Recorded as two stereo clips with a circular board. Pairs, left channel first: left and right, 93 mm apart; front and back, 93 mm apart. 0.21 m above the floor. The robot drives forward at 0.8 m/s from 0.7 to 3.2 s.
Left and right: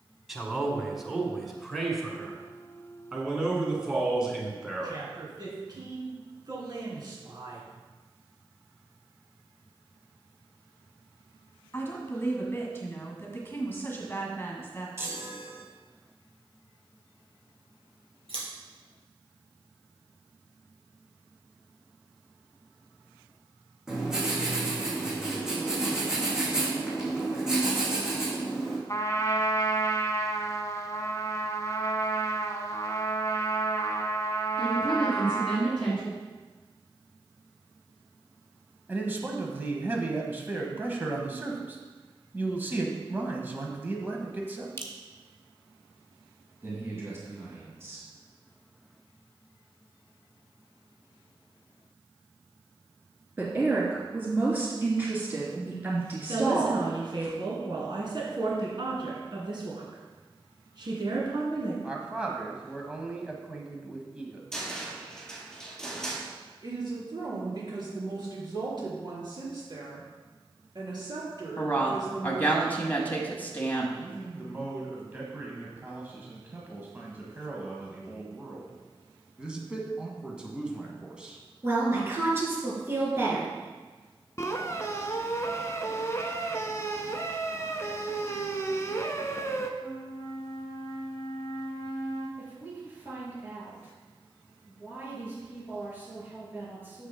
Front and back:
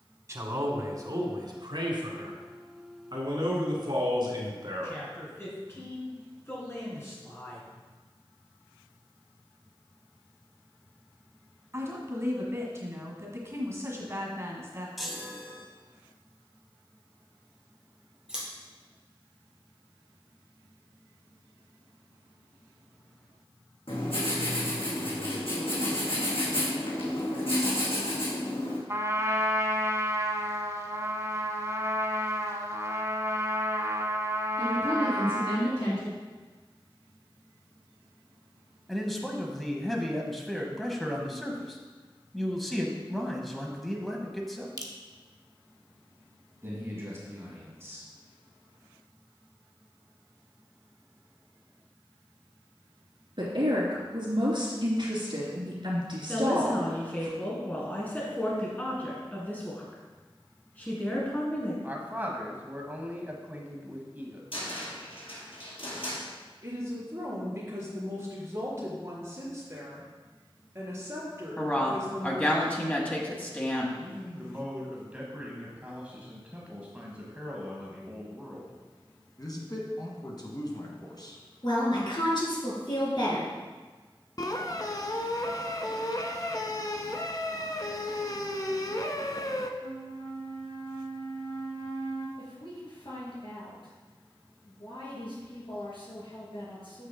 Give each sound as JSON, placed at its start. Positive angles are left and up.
{"t": 0.3, "sound": "a man speaking", "azimuth_deg": -175, "distance_m": 1.3}
{"t": 3.1, "sound": "a man speaking", "azimuth_deg": -170, "distance_m": 2.0}
{"t": 4.8, "sound": "a man speaking", "azimuth_deg": -55, "distance_m": 3.0}
{"t": 11.7, "sound": "a woman speaking", "azimuth_deg": 140, "distance_m": 1.8}
{"t": 15.0, "sound": "a chime", "azimuth_deg": -90, "distance_m": 1.2}
{"t": 18.3, "sound": "scissors", "azimuth_deg": -100, "distance_m": 3.0}
{"t": 23.9, "sound": "writing", "azimuth_deg": -5, "distance_m": 3.0}
{"t": 28.9, "sound": "a trumpet", "azimuth_deg": 135, "distance_m": 0.8}
{"t": 34.6, "sound": "a woman speaking", "azimuth_deg": 5, "distance_m": 2.0}
{"t": 38.9, "sound": "a man speaking", "azimuth_deg": -85, "distance_m": 1.1}
{"t": 44.8, "sound": "dripping", "azimuth_deg": 145, "distance_m": 0.9}
{"t": 46.6, "sound": "a man speaking", "azimuth_deg": -135, "distance_m": 1.9}
{"t": 53.4, "sound": "a woman speaking", "azimuth_deg": -160, "distance_m": 3.0}
{"t": 56.3, "sound": "a woman speaking", "azimuth_deg": -70, "distance_m": 1.8}
{"t": 61.8, "sound": "a man speaking", "azimuth_deg": -150, "distance_m": 1.1}
{"t": 64.5, "sound": "a cupboard door", "azimuth_deg": 5, "distance_m": 2.0}
{"t": 66.6, "sound": "a woman speaking", "azimuth_deg": -120, "distance_m": 4.0}
{"t": 71.6, "sound": "a woman speaking", "azimuth_deg": 45, "distance_m": 1.1}
{"t": 74.0, "sound": "a man speaking", "azimuth_deg": -130, "distance_m": 1.3}
{"t": 79.4, "sound": "a man speaking", "azimuth_deg": -15, "distance_m": 1.6}
{"t": 81.6, "sound": "a woman speaking", "azimuth_deg": -30, "distance_m": 3.0}
{"t": 84.4, "sound": "a squeak", "azimuth_deg": 35, "distance_m": 0.7}
{"t": 89.8, "sound": "a flute", "azimuth_deg": -25, "distance_m": 4.0}
{"t": 92.4, "sound": "a woman speaking", "azimuth_deg": -20, "distance_m": 3.5}